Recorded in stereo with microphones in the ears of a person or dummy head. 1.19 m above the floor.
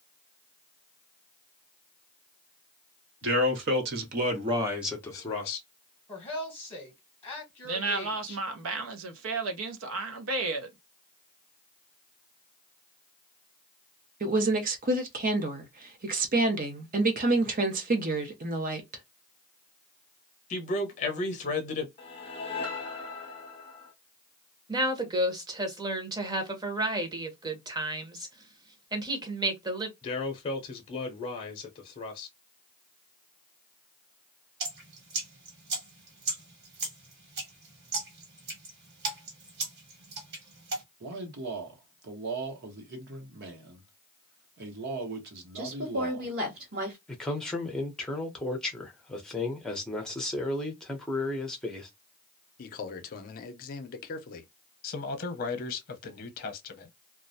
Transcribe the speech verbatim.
Darrow felt his blood rise at the thrust. For hell's sake, act your Then age. I lost my balance and fell against the iron bed. It was an exquisite candor, expanding and becoming transfigured in the light. She broke every thread that it... Now the ghost has learned to have a variety of good times, and he can make the lip... Darrow felt his blood rise at the thrust. Blind law, the law of the ignorant man, a law which is not Just before a law. we left, my... It comes from internal torture, a thing as necessarily temporary as faith. He called her to him and examined it carefully. Some other writers of the New Testament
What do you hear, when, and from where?
3.2 s a man speaking: 65° right (ahead or behind), 1.1 m; by 5.6 s 45° left (ahead or behind), 0.8 m
6.1 s a woman speaking: 15° left (ahead or behind), 1.0 m
7.6 s a woman speaking: 70° right (ahead or behind), 0.6 m
14.2 s a woman speaking: 35° right (ahead or behind), 0.6 m
20.5 s a man speaking: 40° left (ahead or behind), 0.6 m
22.0 s a whoosh: 35° left (ahead or behind), 0.8 m
24.7 s a woman speaking: 25° right (ahead or behind), 0.8 m
30.0 s a man speaking: 35° left (ahead or behind), 0.6 m
34.6 s dripping: 60° right (ahead or behind), 1.3 m
41.0 s a man speaking: 60° right (ahead or behind), 0.9 m
45.5 s a woman speaking: 50° right (ahead or behind), 0.9 m
47.1 s a man speaking: 10° left (ahead or behind), 0.6 m
52.6 s a man speaking: 50° left (ahead or behind), 0.6 m
54.8 s a man speaking: 50° left (ahead or behind), 0.9 m